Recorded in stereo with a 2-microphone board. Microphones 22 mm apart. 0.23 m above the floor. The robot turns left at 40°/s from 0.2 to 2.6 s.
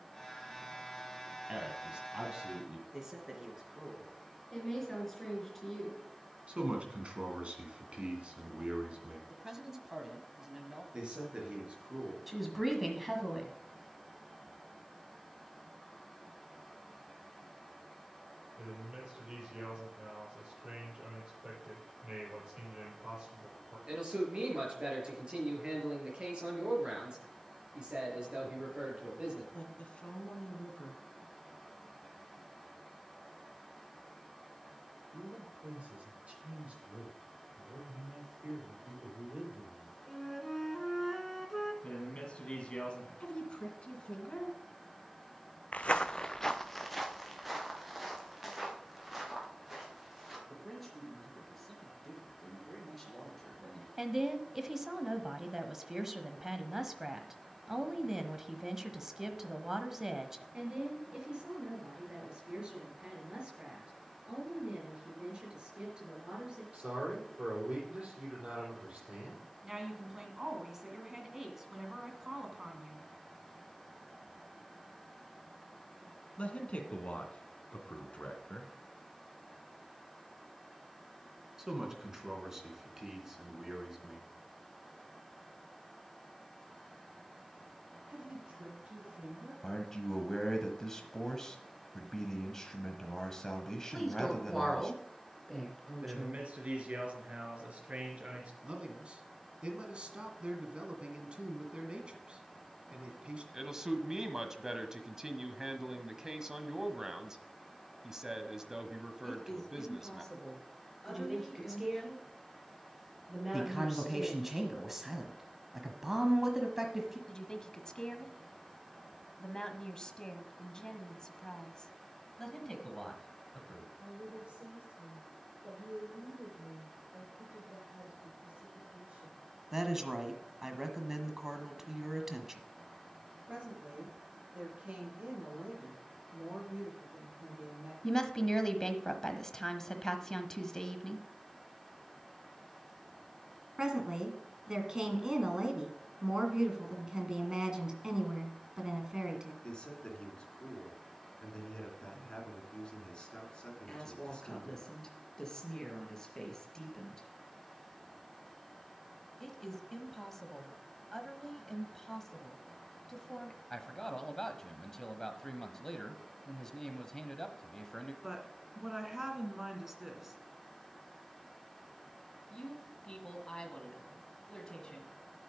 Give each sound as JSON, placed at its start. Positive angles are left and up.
{"t": 1.5, "sound": "a man speaking", "azimuth_deg": -65, "distance_m": 1.5}
{"t": 2.9, "sound": "a man speaking", "side_deg": -20, "distance_m": 3.0}
{"t": 4.5, "sound": "a woman speaking", "side_deg": 5, "distance_m": 4.0}
{"t": 6.5, "sound": "a man speaking", "side_deg": -55, "distance_m": 2.5}
{"t": 9.3, "sound": "a man speaking", "side_deg": -20, "distance_m": 1.4}
{"t": 10.9, "sound": "a man speaking", "side_deg": -45, "distance_m": 4.5}
{"t": 12.3, "sound": "a woman speaking", "side_deg": -10, "distance_m": 1.5}
{"t": 18.6, "sound": "a man speaking", "side_deg": -45, "distance_m": 7.0}
{"t": 23.9, "sound": "a man speaking", "side_deg": -45, "distance_m": 5.5}
{"t": 29.5, "sound": "a woman speaking", "side_deg": 55, "distance_m": 2.0}
{"t": 35.1, "sound": "a man speaking", "side_deg": -65, "distance_m": 4.5}
{"t": 40.1, "sound": "a flute", "side_deg": 10, "distance_m": 1.0}
{"t": 41.8, "sound": "a man speaking", "side_deg": 40, "distance_m": 1.7}
{"t": 43.2, "sound": "a woman speaking", "side_deg": 45, "distance_m": 2.5}
{"t": 45.7, "sound": "footsteps", "side_deg": 65, "distance_m": 0.6}
{"t": 50.5, "sound": "a man speaking", "side_deg": 0, "distance_m": 4.5}
{"t": 54.0, "sound": "a woman speaking", "side_deg": -20, "distance_m": 1.0}
{"t": 60.5, "sound": "a woman speaking", "side_deg": -45, "distance_m": 4.0}
{"t": 66.7, "sound": "a man speaking", "side_deg": -60, "distance_m": 7.5}
{"t": 69.6, "sound": "a woman speaking", "side_deg": -15, "distance_m": 2.5}
{"t": 76.4, "sound": "a man speaking", "side_deg": 55, "distance_m": 2.0}
{"t": 81.6, "sound": "a man speaking", "side_deg": -15, "distance_m": 3.0}
{"t": 88.1, "sound": "a woman speaking", "side_deg": -75, "distance_m": 5.5}
{"t": 89.6, "sound": "a man speaking", "side_deg": 15, "distance_m": 1.2}
{"t": 93.9, "sound": "a woman speaking", "side_deg": 10, "distance_m": 3.0}
{"t": 96.0, "sound": "a man speaking", "side_deg": -65, "distance_m": 3.0}
{"t": 98.6, "sound": "a man speaking", "side_deg": -45, "distance_m": 1.8}
{"t": 103.5, "sound": "a man speaking", "side_deg": -25, "distance_m": 1.1}
{"t": 109.2, "sound": "a woman speaking", "side_deg": 5, "distance_m": 3.0}
{"t": 111.1, "sound": "a woman speaking", "side_deg": -15, "distance_m": 6.0}
{"t": 113.5, "sound": "a man speaking", "side_deg": -15, "distance_m": 1.1}
{"t": 117.3, "sound": "a woman speaking", "side_deg": 30, "distance_m": 1.2}
{"t": 122.4, "sound": "a man speaking", "side_deg": 15, "distance_m": 1.6}
{"t": 124.0, "sound": "a woman speaking", "side_deg": -60, "distance_m": 7.5}
{"t": 129.7, "sound": "a woman speaking", "side_deg": -15, "distance_m": 1.4}
{"t": 133.5, "sound": "a woman speaking", "side_deg": -60, "distance_m": 7.0}
{"t": 138.0, "sound": "a woman speaking", "side_deg": 20, "distance_m": 1.0}
{"t": 143.8, "sound": "a woman speaking", "side_deg": -35, "distance_m": 1.9}
{"t": 149.6, "sound": "a man speaking", "side_deg": 45, "distance_m": 3.0}
{"t": 153.9, "sound": "a woman speaking", "side_deg": 20, "distance_m": 3.5}
{"t": 159.4, "sound": "a woman speaking", "side_deg": 15, "distance_m": 1.0}
{"t": 163.7, "sound": "a man speaking", "side_deg": 20, "distance_m": 0.9}
{"t": 168.2, "sound": "a woman speaking", "side_deg": -10, "distance_m": 1.9}
{"t": 172.5, "sound": "a man speaking", "side_deg": 30, "distance_m": 2.0}